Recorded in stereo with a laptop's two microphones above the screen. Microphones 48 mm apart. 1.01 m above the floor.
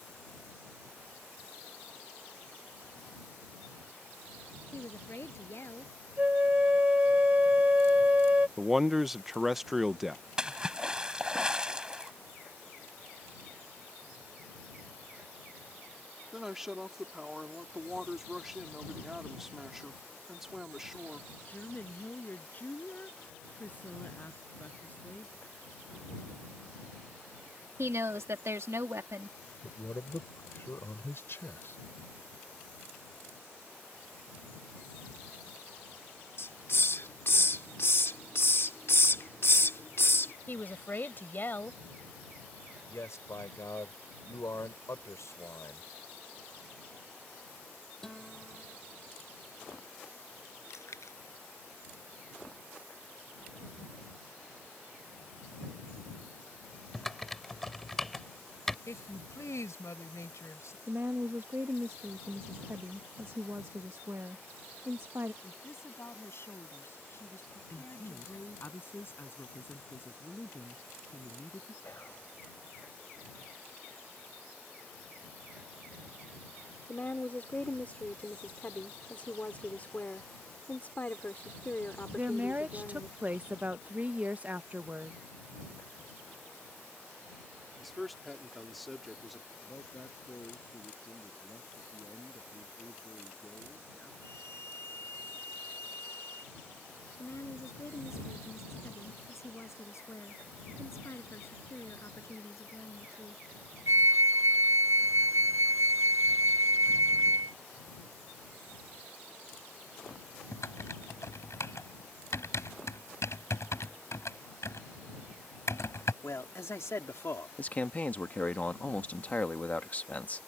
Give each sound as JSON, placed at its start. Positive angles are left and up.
{"t": 4.7, "sound": "a woman speaking", "side_deg": 55}
{"t": 6.2, "sound": "a flute", "side_deg": -30}
{"t": 8.6, "sound": "a man speaking", "side_deg": -5}
{"t": 10.4, "sound": "a splash", "side_deg": -15}
{"t": 16.3, "sound": "a woman speaking", "side_deg": -10}
{"t": 21.5, "sound": "a woman speaking", "side_deg": 35}
{"t": 27.8, "sound": "a woman speaking", "side_deg": -70}
{"t": 29.6, "sound": "a man speaking", "side_deg": 55}
{"t": 36.4, "sound": "a hiss", "side_deg": 60}
{"t": 40.5, "sound": "a woman speaking", "side_deg": 45}
{"t": 42.9, "sound": "a man speaking", "side_deg": 80}
{"t": 48.0, "sound": "a guitar", "side_deg": 10}
{"t": 50.7, "sound": "chewing", "side_deg": 85}
{"t": 56.9, "sound": "typing on a keyboard", "side_deg": 5}
{"t": 58.9, "sound": "a woman speaking", "side_deg": 80}
{"t": 60.9, "sound": "a woman speaking", "side_deg": -60}
{"t": 65.4, "sound": "a woman speaking", "side_deg": 60}
{"t": 67.7, "sound": "a woman speaking", "side_deg": 50}
{"t": 71.8, "sound": "whispering", "side_deg": 60}
{"t": 76.9, "sound": "a woman speaking", "side_deg": 40}
{"t": 82.2, "sound": "a woman speaking", "side_deg": -35}
{"t": 87.8, "sound": "a man speaking", "side_deg": 0}
{"t": 89.6, "sound": "a man speaking", "side_deg": 50}
{"t": 94.2, "sound": "a violin", "side_deg": 65}
{"t": 97.2, "sound": "a woman speaking", "side_deg": 70}
{"t": 103.9, "sound": "a flute", "side_deg": -75}
{"t": 110.5, "sound": "typing on a keyboard", "side_deg": 75}
{"t": 116.2, "sound": "a man speaking", "side_deg": 70}
{"t": 117.6, "sound": "a man speaking", "side_deg": 30}